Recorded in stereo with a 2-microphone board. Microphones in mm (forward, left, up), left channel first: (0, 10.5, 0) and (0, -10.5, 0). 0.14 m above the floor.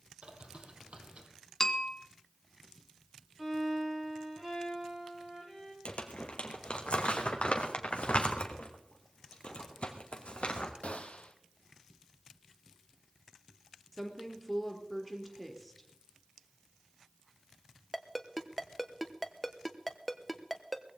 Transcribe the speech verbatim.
Something full of virgin taste.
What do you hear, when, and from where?
0.2 s a bird: 75° right (ahead or behind), 2.5 m
1.6 s a bell: 25° left (ahead or behind), 1.4 m
3.4 s a violin: 20° right (ahead or behind), 6.5 m
5.8 s crumpling: 85° left, 2.0 m
10.8 s a gunshot: 80° left, 1.4 m
13.9 s a woman speaking: centre (ahead or behind), 3.5 m
17.9 s a ringtone: centre (ahead or behind), 1.0 m